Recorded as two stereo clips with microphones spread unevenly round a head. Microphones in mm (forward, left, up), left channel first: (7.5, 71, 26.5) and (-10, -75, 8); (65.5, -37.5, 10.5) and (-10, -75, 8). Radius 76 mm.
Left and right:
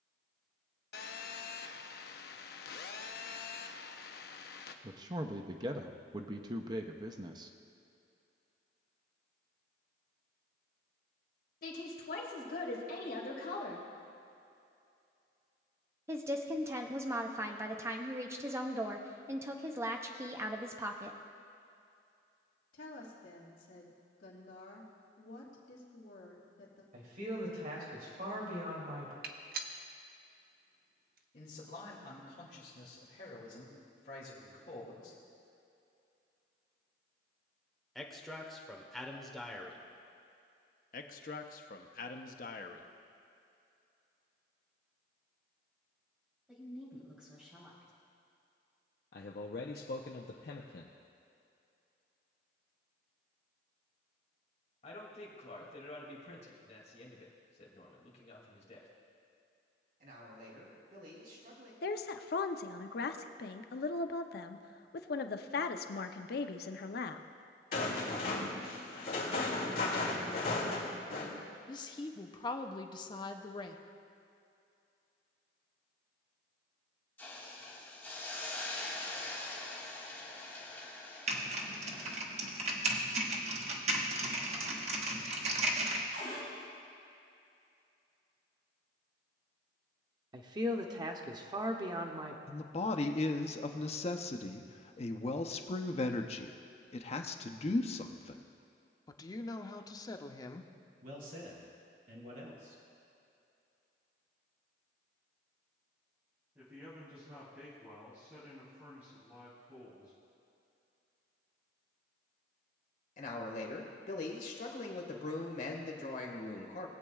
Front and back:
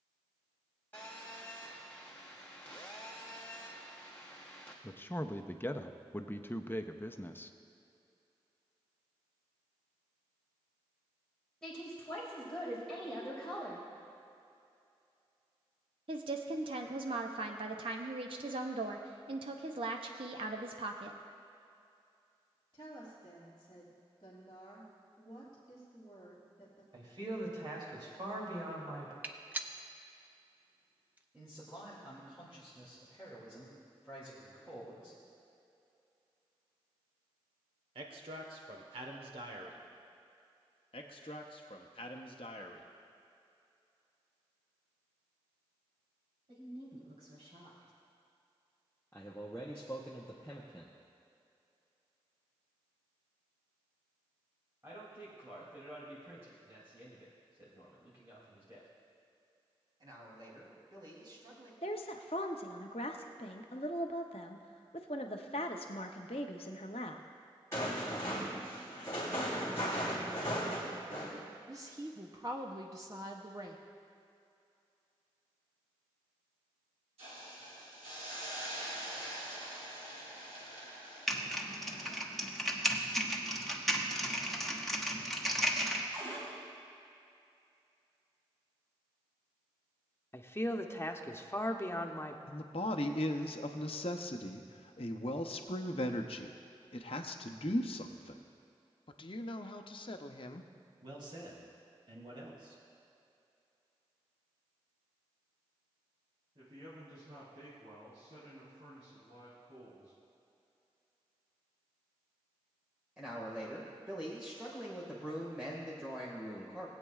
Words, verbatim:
But surely the getup would be too big a business. His discontent was modified by the time he reached his own door and took his latch key out of his pocket. Tell us then, said Gundar, what is the word that the I feel the task is far beyond my. In sublime unconsciousness of heroism, Fraser records Extracts from Adam's Diary. Extracts from Adam's Diary. But you needn't look so shocked. I have already spoken of the pemmican. I don't think, Clark, that it ought to be printed, and that's the end of it, said Norman, looking up from his desk. An hour later, the lady struggling. There sat Phronsie on a grassy bank a little above them, with one of the fattest market babies in her lap. This heat will probably decide the race. I feel the task is far beyond my. And the body is, of necessity, a wellspring of energy. It has to do something. But do you know how to settle him? Well said. And what else? If the oven does not bake well, set in a furnace of live coals. An hour later, Billy, struggling with the broom and the drawing room carpet.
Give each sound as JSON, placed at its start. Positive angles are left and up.
{"t": 0.9, "sound": "a phone buzzing", "azimuth_deg": 105, "distance_m": 0.6}
{"t": 4.8, "sound": "a man speaking", "azimuth_deg": -30, "distance_m": 0.6}
{"t": 11.6, "sound": "a woman speaking", "azimuth_deg": 110, "distance_m": 2.0}
{"t": 16.1, "sound": "a woman speaking", "azimuth_deg": -175, "distance_m": 0.7}
{"t": 22.7, "sound": "a woman speaking", "azimuth_deg": 90, "distance_m": 2.5}
{"t": 26.9, "sound": "a man speaking", "azimuth_deg": -130, "distance_m": 3.0}
{"t": 29.2, "sound": "a gunshot", "azimuth_deg": -90, "distance_m": 0.7}
{"t": 31.3, "sound": "a man speaking", "azimuth_deg": 120, "distance_m": 2.0}
{"t": 38.0, "sound": "a man speaking", "azimuth_deg": 175, "distance_m": 1.1}
{"t": 40.9, "sound": "a man speaking", "azimuth_deg": 55, "distance_m": 0.8}
{"t": 46.5, "sound": "a woman speaking", "azimuth_deg": 180, "distance_m": 3.5}
{"t": 49.1, "sound": "a man speaking", "azimuth_deg": 100, "distance_m": 0.6}
{"t": 54.8, "sound": "a man speaking", "azimuth_deg": 130, "distance_m": 2.5}
{"t": 60.0, "sound": "a man speaking", "azimuth_deg": -125, "distance_m": 3.0}
{"t": 61.8, "sound": "a woman speaking", "azimuth_deg": 55, "distance_m": 0.6}
{"t": 67.7, "sound": "a rattle", "azimuth_deg": 90, "distance_m": 2.0}
{"t": 71.7, "sound": "a woman speaking", "azimuth_deg": 140, "distance_m": 0.6}
{"t": 77.2, "sound": "a hiss", "azimuth_deg": 160, "distance_m": 1.7}
{"t": 81.3, "sound": "typing on a keyboard", "azimuth_deg": -55, "distance_m": 1.1}
{"t": 86.1, "sound": "a cupboard door", "azimuth_deg": -125, "distance_m": 3.0}
{"t": 90.3, "sound": "a man speaking", "azimuth_deg": -35, "distance_m": 0.8}
{"t": 92.5, "sound": "a man speaking", "azimuth_deg": 35, "distance_m": 0.7}
{"t": 99.1, "sound": "a man speaking", "azimuth_deg": 15, "distance_m": 0.6}
{"t": 101.0, "sound": "a man speaking", "azimuth_deg": -135, "distance_m": 2.5}
{"t": 106.5, "sound": "a man speaking", "azimuth_deg": -175, "distance_m": 3.5}
{"t": 113.2, "sound": "a man speaking", "azimuth_deg": 125, "distance_m": 1.7}